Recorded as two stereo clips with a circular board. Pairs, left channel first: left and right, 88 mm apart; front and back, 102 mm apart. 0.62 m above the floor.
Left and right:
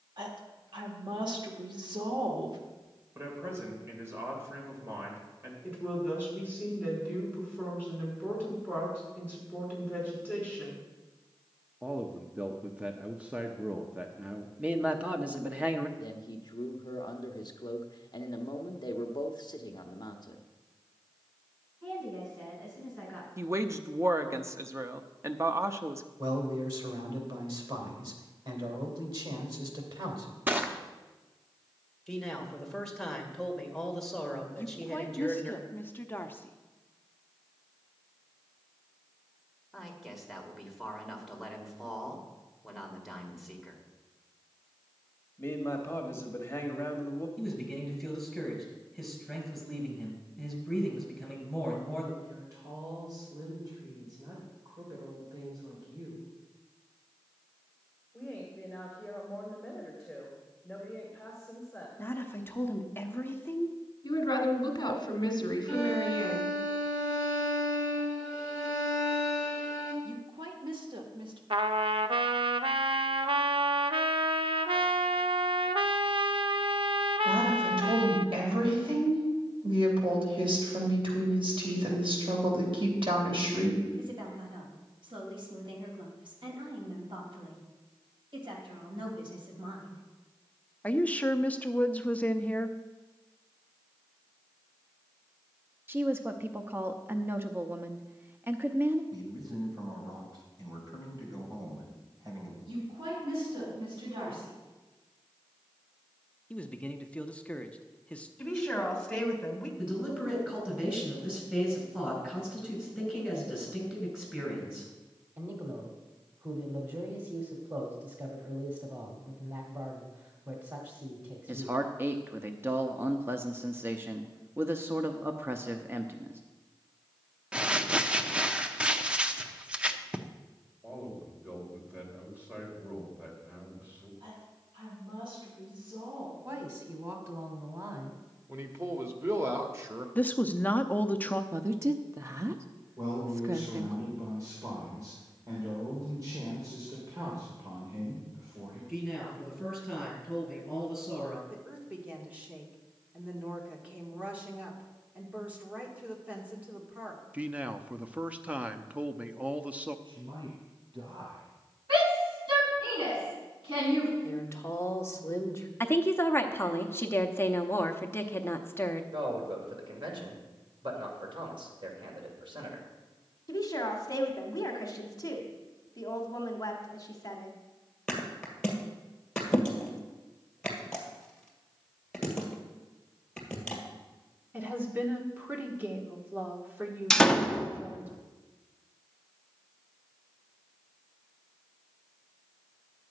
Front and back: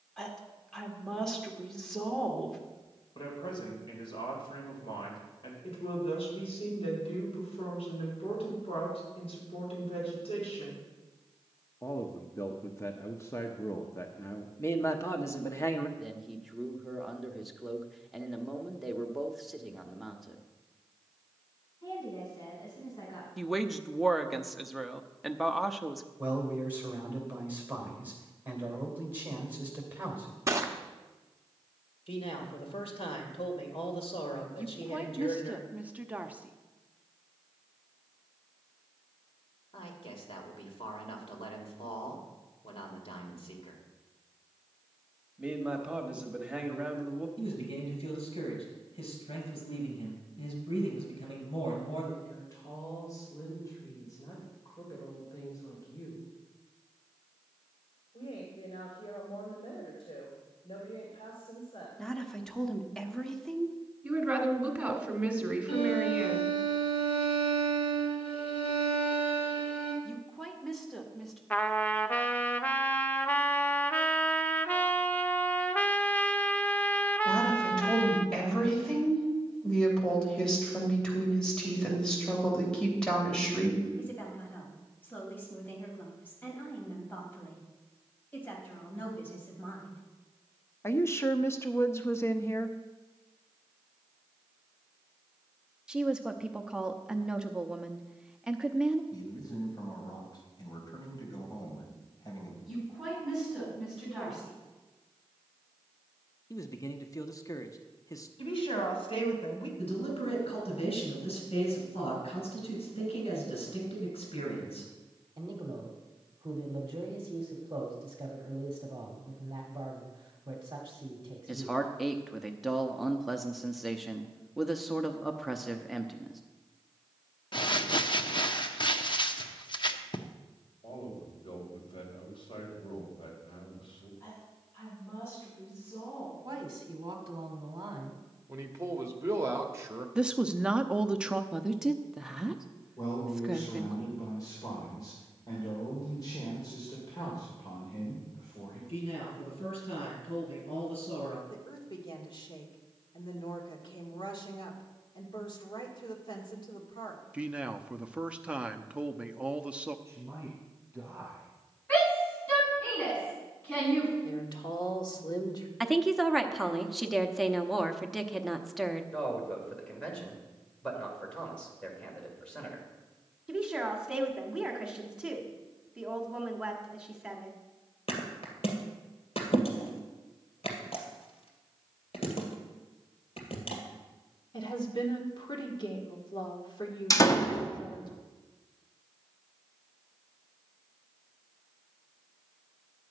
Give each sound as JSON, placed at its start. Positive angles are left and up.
{"t": 0.2, "sound": "a woman speaking", "azimuth_deg": -85, "distance_m": 1.9}
{"t": 3.1, "sound": "a man speaking", "azimuth_deg": -35, "distance_m": 3.0}
{"t": 5.6, "sound": "a woman speaking", "azimuth_deg": -20, "distance_m": 5.0}
{"t": 11.8, "sound": "a man speaking", "azimuth_deg": -30, "distance_m": 0.6}
{"t": 14.6, "sound": "a man speaking", "azimuth_deg": -30, "distance_m": 0.9}
{"t": 16.0, "sound": "a man speaking", "azimuth_deg": 90, "distance_m": 1.0}
{"t": 21.8, "sound": "a woman speaking", "azimuth_deg": -45, "distance_m": 6.0}
{"t": 23.4, "sound": "a woman speaking", "azimuth_deg": -90, "distance_m": 0.6}
{"t": 26.2, "sound": "a man speaking", "azimuth_deg": -110, "distance_m": 2.5}
{"t": 30.5, "sound": "crushing", "azimuth_deg": -145, "distance_m": 0.8}
{"t": 32.1, "sound": "a man speaking", "azimuth_deg": 5, "distance_m": 2.0}
{"t": 34.6, "sound": "a woman speaking", "azimuth_deg": 125, "distance_m": 0.7}
{"t": 39.7, "sound": "a man speaking", "azimuth_deg": -5, "distance_m": 2.0}
{"t": 45.4, "sound": "a man speaking", "azimuth_deg": 115, "distance_m": 1.3}
{"t": 47.4, "sound": "a man speaking", "azimuth_deg": 0, "distance_m": 3.5}
{"t": 52.2, "sound": "a woman speaking", "azimuth_deg": -55, "distance_m": 3.0}
{"t": 58.1, "sound": "a woman speaking", "azimuth_deg": 0, "distance_m": 2.0}
{"t": 62.0, "sound": "a woman speaking", "azimuth_deg": 80, "distance_m": 1.0}
{"t": 64.0, "sound": "a woman speaking", "azimuth_deg": 100, "distance_m": 1.5}
{"t": 65.7, "sound": "a violin", "azimuth_deg": -10, "distance_m": 2.0}
{"t": 70.0, "sound": "a woman speaking", "azimuth_deg": -90, "distance_m": 1.6}
{"t": 71.5, "sound": "a trumpet", "azimuth_deg": -75, "distance_m": 0.5}
{"t": 77.2, "sound": "a woman speaking", "azimuth_deg": -85, "distance_m": 3.0}
{"t": 84.0, "sound": "a woman speaking", "azimuth_deg": -70, "distance_m": 3.0}
{"t": 90.8, "sound": "a woman speaking", "azimuth_deg": 30, "distance_m": 0.6}
{"t": 95.9, "sound": "a woman speaking", "azimuth_deg": -110, "distance_m": 0.6}
{"t": 99.1, "sound": "a man speaking", "azimuth_deg": -50, "distance_m": 3.0}
{"t": 102.7, "sound": "a woman speaking", "azimuth_deg": -90, "distance_m": 5.0}
{"t": 106.5, "sound": "a man speaking", "azimuth_deg": 25, "distance_m": 0.7}
{"t": 108.4, "sound": "a woman speaking", "azimuth_deg": 5, "distance_m": 2.5}
{"t": 109.8, "sound": "a man speaking", "azimuth_deg": -15, "distance_m": 5.0}
{"t": 115.4, "sound": "a man speaking", "azimuth_deg": -135, "distance_m": 1.4}
{"t": 121.5, "sound": "a man speaking", "azimuth_deg": -90, "distance_m": 0.6}
{"t": 127.5, "sound": "crumpling", "azimuth_deg": -15, "distance_m": 0.6}
{"t": 130.8, "sound": "a man speaking", "azimuth_deg": -20, "distance_m": 3.0}
{"t": 134.2, "sound": "a woman speaking", "azimuth_deg": -65, "distance_m": 5.5}
{"t": 136.4, "sound": "a woman speaking", "azimuth_deg": -135, "distance_m": 1.4}
{"t": 138.5, "sound": "a man speaking", "azimuth_deg": -135, "distance_m": 1.1}
{"t": 140.2, "sound": "a woman speaking", "azimuth_deg": 115, "distance_m": 0.5}
{"t": 141.5, "sound": "a woman speaking", "azimuth_deg": -100, "distance_m": 0.6}
{"t": 143.0, "sound": "a man speaking", "azimuth_deg": -45, "distance_m": 2.5}
{"t": 148.9, "sound": "a man speaking", "azimuth_deg": -10, "distance_m": 5.5}
{"t": 151.5, "sound": "a woman speaking", "azimuth_deg": -20, "distance_m": 1.8}
{"t": 157.3, "sound": "a man speaking", "azimuth_deg": -130, "distance_m": 0.5}
{"t": 160.1, "sound": "a man speaking", "azimuth_deg": -115, "distance_m": 5.0}
{"t": 161.9, "sound": "a shout", "azimuth_deg": -75, "distance_m": 5.5}
{"t": 164.2, "sound": "a woman speaking", "azimuth_deg": 35, "distance_m": 1.4}
{"t": 165.8, "sound": "a woman speaking", "azimuth_deg": 90, "distance_m": 0.7}
{"t": 169.1, "sound": "a man speaking", "azimuth_deg": -80, "distance_m": 2.5}
{"t": 173.5, "sound": "a woman speaking", "azimuth_deg": 100, "distance_m": 1.5}
{"t": 178.1, "sound": "a thud", "azimuth_deg": 10, "distance_m": 2.0}
{"t": 184.5, "sound": "a woman speaking", "azimuth_deg": -25, "distance_m": 1.7}
{"t": 187.1, "sound": "a door slam", "azimuth_deg": 15, "distance_m": 0.7}